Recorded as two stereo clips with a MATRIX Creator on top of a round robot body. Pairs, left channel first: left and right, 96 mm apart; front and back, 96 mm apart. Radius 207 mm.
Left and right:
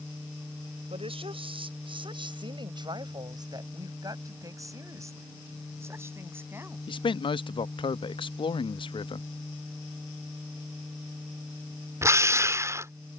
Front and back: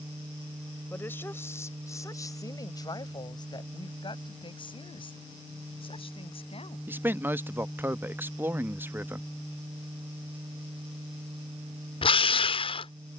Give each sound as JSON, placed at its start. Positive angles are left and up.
{"t": 0.9, "sound": "a woman speaking", "azimuth_deg": -70}
{"t": 6.9, "sound": "a man speaking", "azimuth_deg": 115}
{"t": 12.0, "sound": "a drill", "azimuth_deg": -30}